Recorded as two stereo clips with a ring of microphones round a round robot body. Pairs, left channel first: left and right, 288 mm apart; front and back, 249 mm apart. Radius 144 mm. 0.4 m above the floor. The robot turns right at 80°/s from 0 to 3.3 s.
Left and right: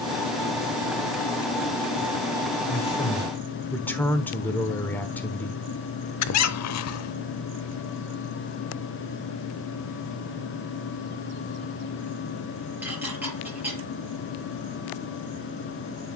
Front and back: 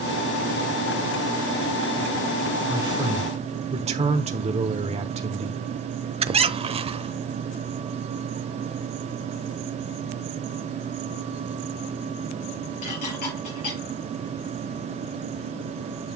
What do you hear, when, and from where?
2.7 s a man speaking: 115° left, 1.2 m; by 5.6 s 165° left, 1.2 m
6.2 s a squeak: 115° left, 0.8 m
12.8 s dishes clattering: 5° right, 6.5 m